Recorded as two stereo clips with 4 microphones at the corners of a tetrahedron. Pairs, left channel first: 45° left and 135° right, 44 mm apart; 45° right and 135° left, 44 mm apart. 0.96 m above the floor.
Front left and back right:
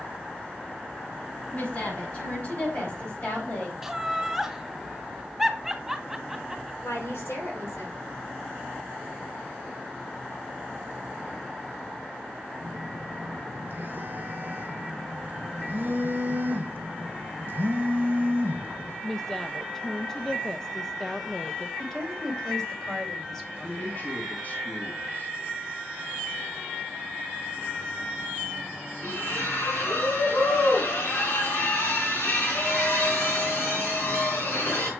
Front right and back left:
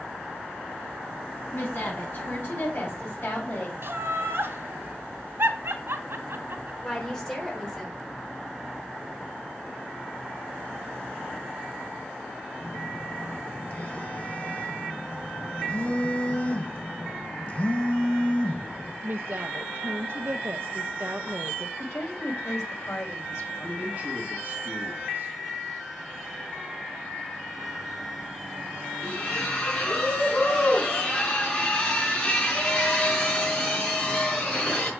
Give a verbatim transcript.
Miss Abbott, turn to the best established. Why do you stare at me so? Miss Abbott, turn to the best established. Who typically plays the part in this one? The nature of its schools.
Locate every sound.
1.5 s a woman speaking: 5° right, 5.5 m
3.8 s laughter: 140° left, 2.0 m
6.8 s a woman speaking: 30° left, 3.5 m
12.6 s a phone buzzing: 95° right, 1.1 m
19.0 s a woman speaking: 125° left, 0.5 m
21.8 s a woman speaking: 40° right, 4 m
23.6 s a man speaking: 90° left, 1.7 m
29.0 s a splash: 10° left, 5.5 m